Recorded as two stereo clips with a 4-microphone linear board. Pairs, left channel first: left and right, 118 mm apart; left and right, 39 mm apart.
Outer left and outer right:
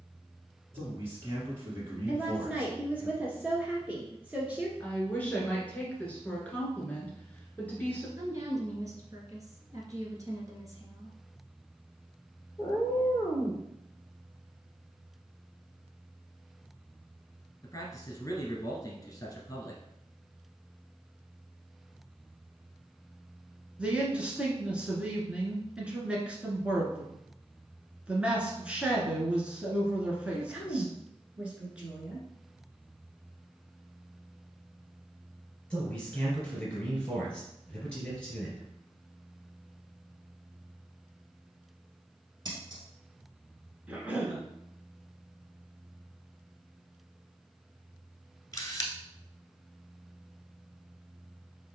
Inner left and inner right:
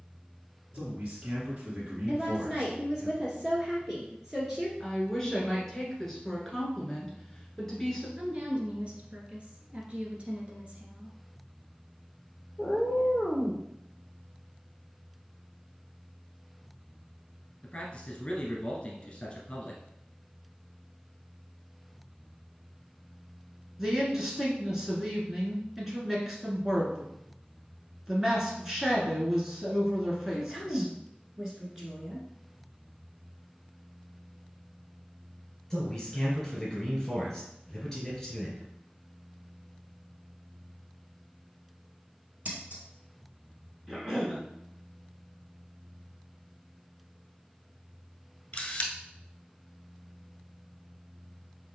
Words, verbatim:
We scampered for the green And last night he was with us so happy, so cheerful. I wish I might take this for a compliment, but to be so... Come down to me, Mister Purkis, after you've attended to Miss Hale. The practice is really revolting to such a public. The indistinctness of evening intermixed and blurred. The mask of shadow was over their faces. They're coming, whispered Julia. So we scampered for the green forest. Liberty lived soon.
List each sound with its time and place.
0.7 s a man speaking: 30° right (ahead or behind), 1.9 m
2.1 s a woman speaking: 10° right (ahead or behind), 2 m
4.8 s a woman speaking: 15° left (ahead or behind), 1.4 m
8.2 s a woman speaking: 30° right (ahead or behind), 1.4 m
12.6 s a cat meowing: 5° left (ahead or behind), 1.3 m
17.6 s a man speaking: 30° left (ahead or behind), 1.3 m
23.8 s a man speaking: 10° right (ahead or behind), 1.4 m
30.3 s a woman speaking: 10° right (ahead or behind), 1.8 m
35.7 s a man speaking: 10° left (ahead or behind), 2.5 m
42.5 s scissors: 40° right (ahead or behind), 1.9 m
43.9 s a cough: 15° right (ahead or behind), 1.3 m
48.5 s a camera shutter: 35° left (ahead or behind), 0.9 m